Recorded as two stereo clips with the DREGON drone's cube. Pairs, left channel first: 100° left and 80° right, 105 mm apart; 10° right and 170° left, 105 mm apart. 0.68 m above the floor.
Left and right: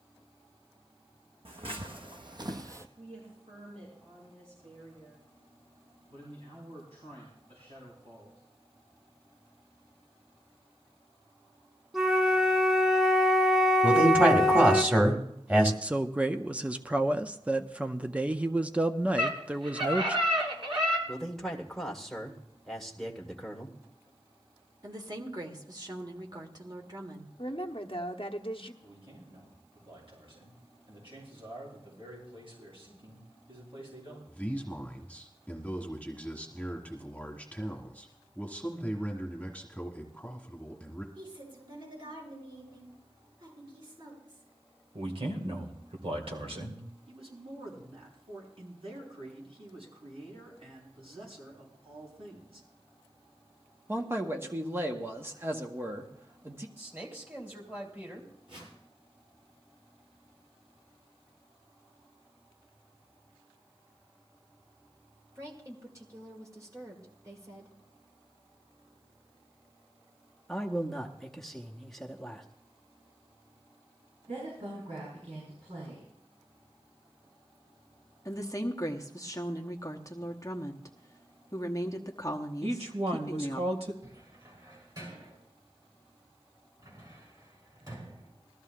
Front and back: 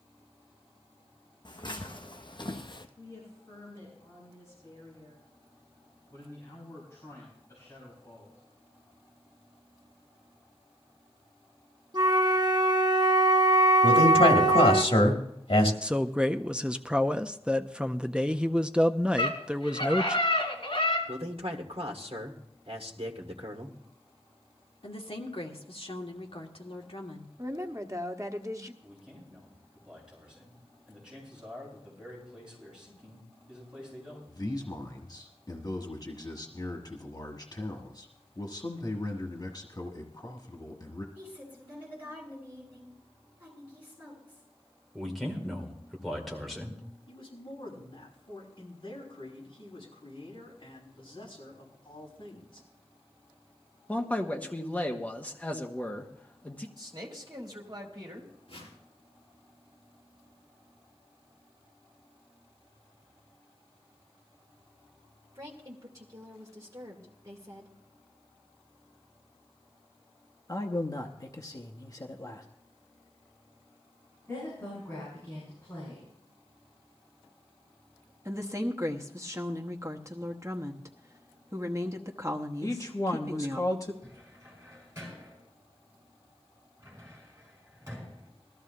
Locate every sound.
1.4 s footsteps: 50° right, 2 m; by 2.9 s 20° right, 1.0 m
3.0 s a woman speaking: 75° right, 7 m
6.1 s a man speaking: 75° right, 5 m
11.9 s a flute: 165° right, 0.8 m
13.8 s a man speaking: 5° right, 1.9 m
15.8 s a man speaking: 130° right, 0.5 m
19.2 s a scream: 50° right, 6 m
21.1 s a man speaking: 170° right, 1.7 m
24.8 s a woman speaking: 30° right, 1.7 m
27.4 s a woman speaking: 115° left, 1.0 m
28.8 s a man speaking: 110° right, 8.5 m
34.3 s a man speaking: 30° left, 1.3 m
41.1 s a woman speaking: 115° right, 8.5 m
45.0 s a man speaking: 100° right, 2.5 m
47.1 s a man speaking: 50° right, 6 m
53.9 s a man speaking: 70° right, 1.1 m
56.8 s a man speaking: 145° right, 3 m
58.5 s a whoosh: 45° right, 5.5 m
65.3 s a woman speaking: 135° right, 2 m
70.5 s a man speaking: 15° left, 0.8 m
74.3 s a woman speaking: 80° right, 8.5 m
78.2 s a woman speaking: 130° left, 1.0 m
82.6 s a woman speaking: 70° right, 2.5 m
84.0 s a cupboard door: 130° right, 5 m